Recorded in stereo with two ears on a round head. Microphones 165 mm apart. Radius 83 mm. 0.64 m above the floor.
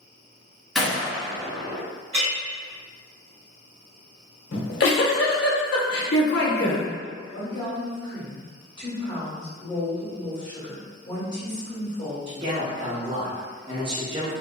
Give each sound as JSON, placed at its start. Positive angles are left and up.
{"t": 0.8, "sound": "a gunshot", "side_deg": 0, "distance_m": 1.3}
{"t": 2.1, "sound": "a clink", "side_deg": -35, "distance_m": 1.1}
{"t": 4.5, "sound": "a giggle", "side_deg": 70, "distance_m": 0.7}
{"t": 7.3, "sound": "a woman speaking", "side_deg": 25, "distance_m": 1.5}
{"t": 12.3, "sound": "a man speaking", "side_deg": -30, "distance_m": 0.9}